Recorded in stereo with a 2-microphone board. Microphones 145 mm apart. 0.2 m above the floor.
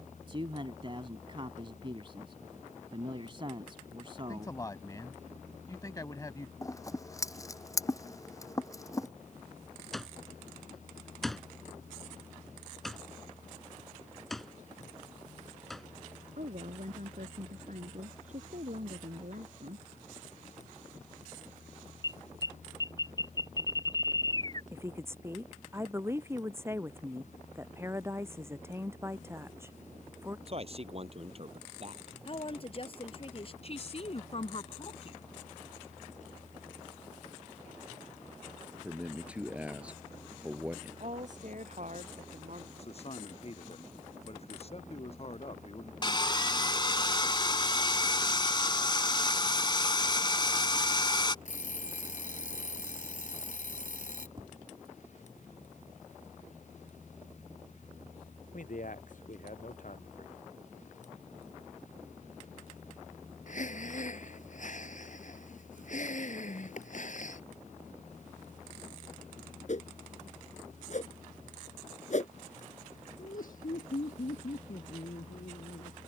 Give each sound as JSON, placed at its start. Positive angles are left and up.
{"t": 0.3, "sound": "a man speaking", "side_deg": -35}
{"t": 4.3, "sound": "a man speaking", "side_deg": 25}
{"t": 6.6, "sound": "scissors", "side_deg": 25}
{"t": 9.9, "sound": "an alarm clock", "side_deg": 0}
{"t": 16.4, "sound": "a woman speaking", "side_deg": -60}
{"t": 22.0, "sound": "an alarm", "side_deg": 30}
{"t": 24.7, "sound": "a woman speaking", "side_deg": -15}
{"t": 30.5, "sound": "a man speaking", "side_deg": -45}
{"t": 32.2, "sound": "a woman speaking", "side_deg": 40}
{"t": 33.6, "sound": "a woman speaking", "side_deg": 45}
{"t": 38.8, "sound": "a man speaking", "side_deg": -10}
{"t": 41.0, "sound": "a woman speaking", "side_deg": -60}
{"t": 42.8, "sound": "a man speaking", "side_deg": 45}
{"t": 46.0, "sound": "sawing", "side_deg": 30}
{"t": 51.5, "sound": "an alarm clock", "side_deg": 60}
{"t": 54.4, "sound": "tapping", "side_deg": -35}
{"t": 58.5, "sound": "a man speaking", "side_deg": 65}
{"t": 63.5, "sound": "breathing", "side_deg": 60}
{"t": 69.7, "sound": "a whoosh", "side_deg": 55}
{"t": 73.2, "sound": "laughter", "side_deg": 65}